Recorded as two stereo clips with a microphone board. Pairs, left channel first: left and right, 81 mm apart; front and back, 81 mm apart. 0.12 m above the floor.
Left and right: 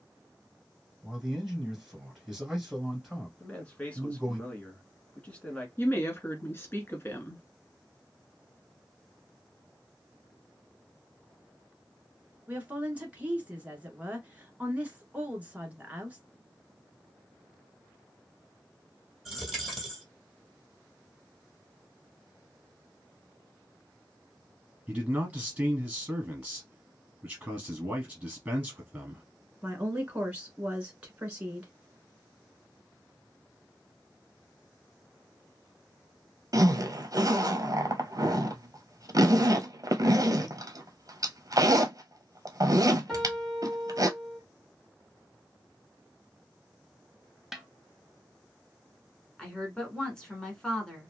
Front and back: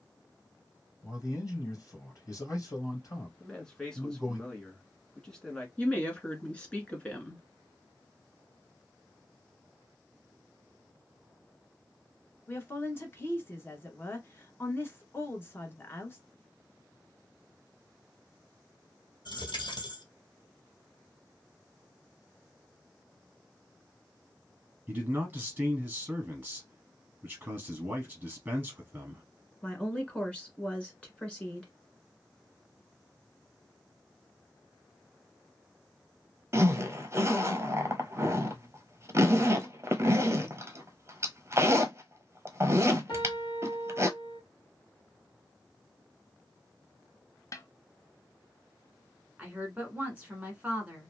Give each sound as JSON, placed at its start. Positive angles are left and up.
{"t": 1.0, "sound": "a man speaking", "azimuth_deg": -5, "distance_m": 2.5}
{"t": 3.4, "sound": "a man speaking", "azimuth_deg": 60, "distance_m": 1.1}
{"t": 5.8, "sound": "a woman speaking", "azimuth_deg": 60, "distance_m": 1.2}
{"t": 12.5, "sound": "a woman speaking", "azimuth_deg": -35, "distance_m": 1.3}
{"t": 19.2, "sound": "a dropped coin", "azimuth_deg": -5, "distance_m": 1.8}
{"t": 24.9, "sound": "a man speaking", "azimuth_deg": -150, "distance_m": 1.6}
{"t": 29.6, "sound": "a woman speaking", "azimuth_deg": -50, "distance_m": 1.6}
{"t": 36.5, "sound": "a zipper", "azimuth_deg": -125, "distance_m": 0.7}
{"t": 43.1, "sound": "a piano", "azimuth_deg": 0, "distance_m": 1.3}
{"t": 47.5, "sound": "a snare drum", "azimuth_deg": -5, "distance_m": 0.7}
{"t": 49.4, "sound": "a woman speaking", "azimuth_deg": 155, "distance_m": 1.4}